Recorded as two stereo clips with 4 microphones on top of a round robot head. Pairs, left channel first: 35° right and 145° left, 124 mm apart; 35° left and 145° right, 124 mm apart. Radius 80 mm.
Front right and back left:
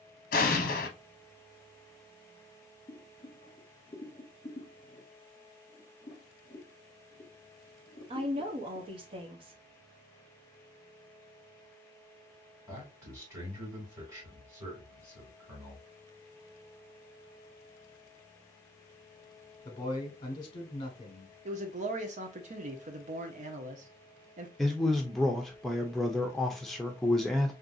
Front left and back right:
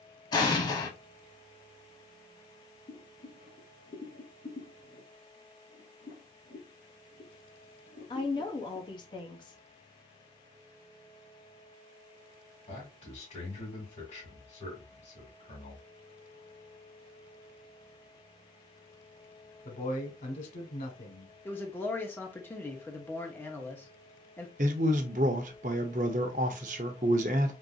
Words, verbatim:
I know all these things. Fact is stranger than fiction, certainly, said the colonel. The boy understood nothing. It was a glorious opportunity for the born analyst. And it was brought by a brother officer who was at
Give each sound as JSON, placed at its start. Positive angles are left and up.
{"t": 0.3, "sound": "an explosion", "azimuth_deg": -20, "distance_m": 0.7}
{"t": 2.9, "sound": "boiling", "azimuth_deg": 15, "distance_m": 1.8}
{"t": 8.1, "sound": "a woman speaking", "azimuth_deg": 95, "distance_m": 0.8}
{"t": 12.7, "sound": "a man speaking", "azimuth_deg": 75, "distance_m": 2.5}
{"t": 19.6, "sound": "a man speaking", "azimuth_deg": 15, "distance_m": 1.4}
{"t": 21.4, "sound": "a man speaking", "azimuth_deg": 110, "distance_m": 0.9}
{"t": 24.6, "sound": "a man speaking", "azimuth_deg": -125, "distance_m": 0.5}